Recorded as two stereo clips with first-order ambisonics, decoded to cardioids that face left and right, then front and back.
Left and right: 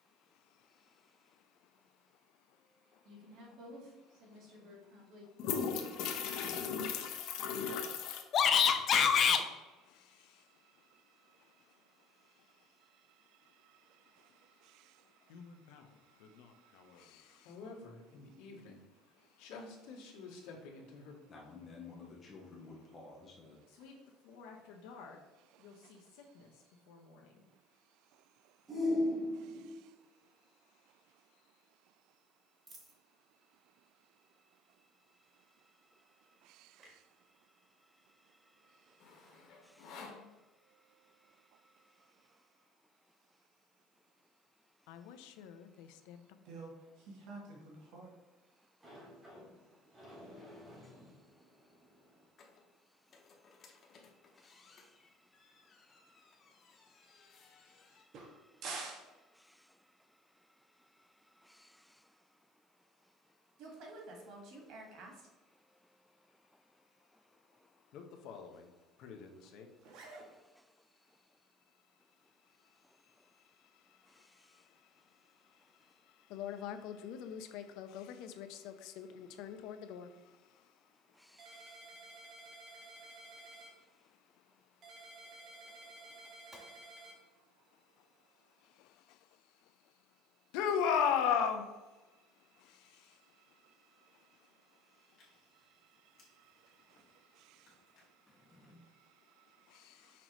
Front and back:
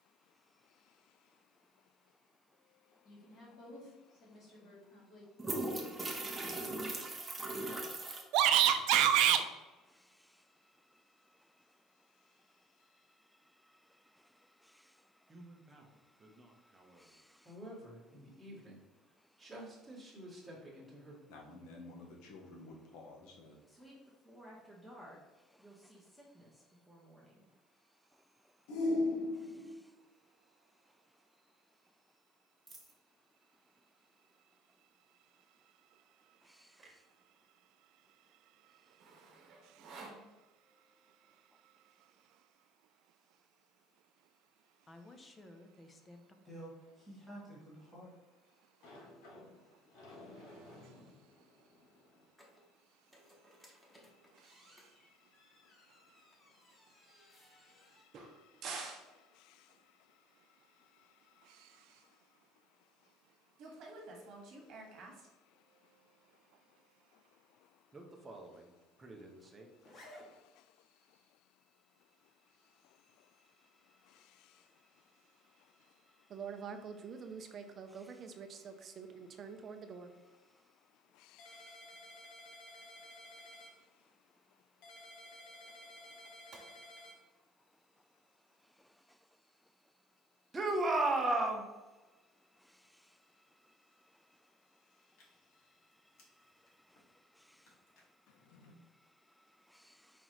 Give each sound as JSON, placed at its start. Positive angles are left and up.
{"t": 3.0, "sound": "a woman speaking", "azimuth_deg": -65, "distance_m": 3.0}
{"t": 5.4, "sound": "a toilet flushing", "azimuth_deg": 105, "distance_m": 0.7}
{"t": 8.3, "sound": "a shout", "azimuth_deg": 150, "distance_m": 0.6}
{"t": 15.3, "sound": "a man speaking", "azimuth_deg": 105, "distance_m": 0.8}
{"t": 17.4, "sound": "a woman speaking", "azimuth_deg": 95, "distance_m": 1.7}
{"t": 21.3, "sound": "a man speaking", "azimuth_deg": 20, "distance_m": 1.3}
{"t": 23.7, "sound": "a woman speaking", "azimuth_deg": 90, "distance_m": 0.9}
{"t": 28.7, "sound": "a shout", "azimuth_deg": -15, "distance_m": 2.0}
{"t": 32.7, "sound": "a dropped coin", "azimuth_deg": -115, "distance_m": 1.0}
{"t": 36.8, "sound": "a clunk", "azimuth_deg": -120, "distance_m": 1.1}
{"t": 39.0, "sound": "sawing", "azimuth_deg": 130, "distance_m": 1.1}
{"t": 44.9, "sound": "a woman speaking", "azimuth_deg": 75, "distance_m": 0.6}
{"t": 46.5, "sound": "a man speaking", "azimuth_deg": -90, "distance_m": 1.7}
{"t": 48.8, "sound": "a sliding door", "azimuth_deg": -15, "distance_m": 1.9}
{"t": 52.4, "sound": "a squeak", "azimuth_deg": 80, "distance_m": 0.8}
{"t": 58.1, "sound": "a crack", "azimuth_deg": -130, "distance_m": 0.9}
{"t": 63.6, "sound": "a woman speaking", "azimuth_deg": -130, "distance_m": 1.6}
{"t": 67.9, "sound": "a man speaking", "azimuth_deg": 110, "distance_m": 0.8}
{"t": 69.8, "sound": "a zipper", "azimuth_deg": -65, "distance_m": 1.1}
{"t": 76.3, "sound": "a woman speaking", "azimuth_deg": 120, "distance_m": 0.6}
{"t": 81.4, "sound": "a ringtone", "azimuth_deg": -40, "distance_m": 1.1}
{"t": 86.5, "sound": "a gunshot", "azimuth_deg": -150, "distance_m": 1.4}
{"t": 90.5, "sound": "a shout", "azimuth_deg": 105, "distance_m": 0.7}
{"t": 95.2, "sound": "tearing paper", "azimuth_deg": 30, "distance_m": 2.0}
{"t": 98.3, "sound": "a drawer", "azimuth_deg": 5, "distance_m": 0.8}